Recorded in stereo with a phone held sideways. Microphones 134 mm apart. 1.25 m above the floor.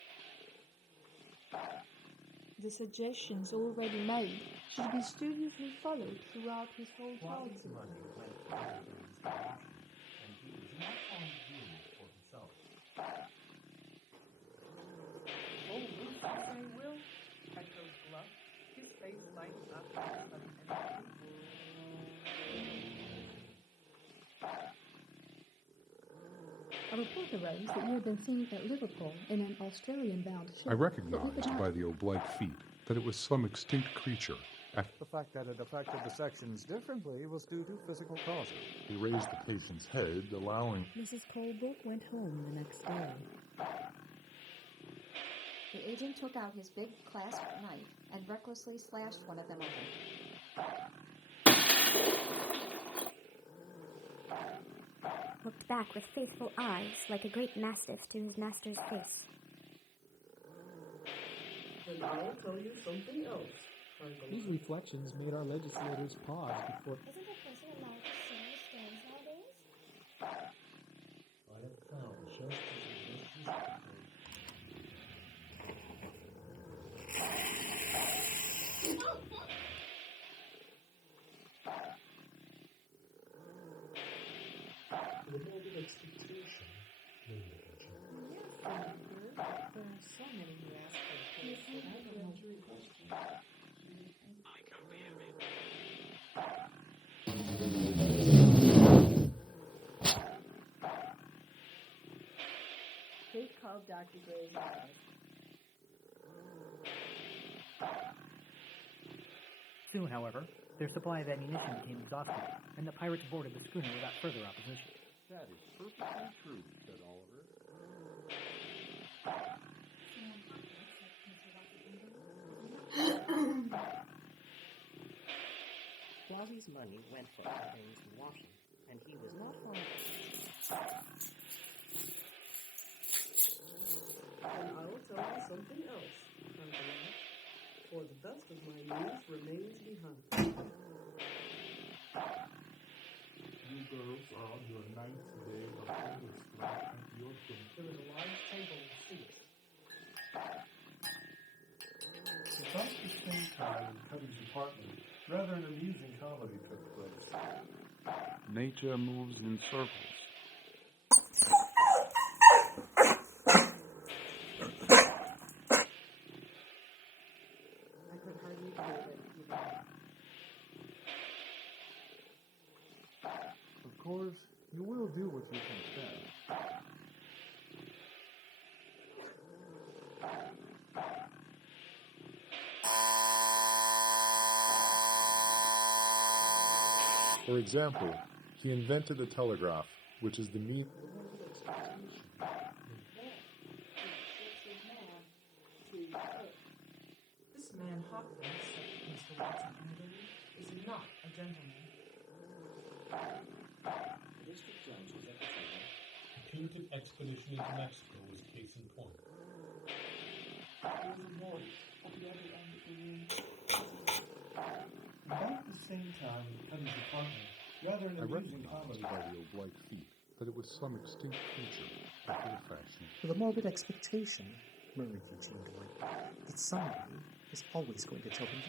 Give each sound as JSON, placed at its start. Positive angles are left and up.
{"t": 2.6, "sound": "a woman speaking", "side_deg": 55, "distance_m": 1.1}
{"t": 7.2, "sound": "a woman speaking", "side_deg": -20, "distance_m": 7.5}
{"t": 14.1, "sound": "footsteps", "side_deg": -25, "distance_m": 6.5}
{"t": 15.5, "sound": "a woman speaking", "side_deg": 10, "distance_m": 2.5}
{"t": 21.2, "sound": "a squeak", "side_deg": -40, "distance_m": 5.5}
{"t": 26.9, "sound": "a woman speaking", "side_deg": 30, "distance_m": 1.2}
{"t": 30.7, "sound": "a man speaking", "side_deg": 0, "distance_m": 0.7}
{"t": 35.0, "sound": "a man speaking", "side_deg": -25, "distance_m": 0.7}
{"t": 38.9, "sound": "a man speaking", "side_deg": 30, "distance_m": 0.8}
{"t": 41.0, "sound": "a woman speaking", "side_deg": 85, "distance_m": 0.5}
{"t": 45.7, "sound": "a woman speaking", "side_deg": -30, "distance_m": 2.0}
{"t": 51.5, "sound": "breaking glass", "side_deg": 10, "distance_m": 0.8}
{"t": 55.4, "sound": "a woman speaking", "side_deg": 15, "distance_m": 0.9}
{"t": 61.9, "sound": "a woman speaking", "side_deg": 15, "distance_m": 5.5}
{"t": 64.3, "sound": "a man speaking", "side_deg": 45, "distance_m": 0.6}
{"t": 67.1, "sound": "a woman speaking", "side_deg": -55, "distance_m": 1.6}
{"t": 71.5, "sound": "a man speaking", "side_deg": -50, "distance_m": 6.5}
{"t": 74.2, "sound": "tearing paper", "side_deg": 85, "distance_m": 1.1}
{"t": 78.8, "sound": "a giggle", "side_deg": -45, "distance_m": 7.5}
{"t": 85.3, "sound": "a man speaking", "side_deg": 80, "distance_m": 3.5}
{"t": 88.1, "sound": "a woman speaking", "side_deg": -75, "distance_m": 1.9}
{"t": 91.4, "sound": "a woman speaking", "side_deg": -40, "distance_m": 8.5}
{"t": 94.5, "sound": "whispering", "side_deg": -5, "distance_m": 1.5}
{"t": 97.3, "sound": "tape being pulled", "side_deg": 5, "distance_m": 0.5}
{"t": 103.3, "sound": "a woman speaking", "side_deg": -15, "distance_m": 2.0}
{"t": 109.9, "sound": "a man speaking", "side_deg": 10, "distance_m": 1.1}
{"t": 115.3, "sound": "a man speaking", "side_deg": -10, "distance_m": 1.7}
{"t": 120.0, "sound": "a woman speaking", "side_deg": -40, "distance_m": 7.5}
{"t": 122.9, "sound": "throat clearing", "side_deg": -30, "distance_m": 3.5}
{"t": 126.3, "sound": "a woman speaking", "side_deg": 80, "distance_m": 1.0}
{"t": 130.0, "sound": "keys jangling", "side_deg": -45, "distance_m": 7.0}
{"t": 134.5, "sound": "a woman speaking", "side_deg": 20, "distance_m": 3.5}
{"t": 140.3, "sound": "a door slam", "side_deg": -25, "distance_m": 8.0}
{"t": 143.6, "sound": "a woman speaking", "side_deg": 25, "distance_m": 3.5}
{"t": 147.8, "sound": "a man speaking", "side_deg": -10, "distance_m": 5.5}
{"t": 149.9, "sound": "a clink", "side_deg": -25, "distance_m": 6.5}
{"t": 152.6, "sound": "a man speaking", "side_deg": -15, "distance_m": 9.0}
{"t": 158.5, "sound": "a man speaking", "side_deg": -10, "distance_m": 0.6}
{"t": 161.1, "sound": "a dog barking", "side_deg": -20, "distance_m": 0.6}
{"t": 168.1, "sound": "a woman speaking", "side_deg": -15, "distance_m": 1.6}
{"t": 173.8, "sound": "a man speaking", "side_deg": -30, "distance_m": 1.0}
{"t": 179.0, "sound": "a sneeze", "side_deg": 50, "distance_m": 3.5}
{"t": 182.8, "sound": "a buzzer", "side_deg": -35, "distance_m": 1.5}
{"t": 187.5, "sound": "a man speaking", "side_deg": -35, "distance_m": 0.8}
{"t": 190.9, "sound": "a man speaking", "side_deg": 40, "distance_m": 3.5}
{"t": 193.1, "sound": "a woman speaking", "side_deg": 60, "distance_m": 3.5}
{"t": 197.5, "sound": "a woman speaking", "side_deg": -5, "distance_m": 5.5}
{"t": 204.4, "sound": "a man speaking", "side_deg": -45, "distance_m": 3.5}
{"t": 206.4, "sound": "a man speaking", "side_deg": -55, "distance_m": 5.0}
{"t": 211.0, "sound": "a woman speaking", "side_deg": -45, "distance_m": 7.5}
{"t": 213.3, "sound": "chopping", "side_deg": 50, "distance_m": 1.3}
{"t": 215.2, "sound": "a man speaking", "side_deg": -70, "distance_m": 3.0}
{"t": 218.2, "sound": "a man speaking", "side_deg": -35, "distance_m": 0.8}
{"t": 223.2, "sound": "a man speaking", "side_deg": -25, "distance_m": 1.1}